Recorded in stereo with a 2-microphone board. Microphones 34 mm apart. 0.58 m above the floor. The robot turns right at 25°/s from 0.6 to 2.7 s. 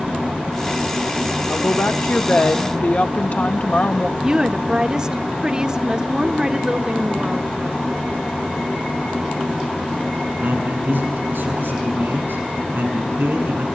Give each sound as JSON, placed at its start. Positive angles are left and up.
{"t": 1.5, "sound": "a woman speaking", "azimuth_deg": 90, "distance_m": 1.0}
{"t": 4.2, "sound": "a woman speaking", "side_deg": -20, "distance_m": 1.2}
{"t": 10.4, "sound": "a man speaking", "side_deg": -80, "distance_m": 6.5}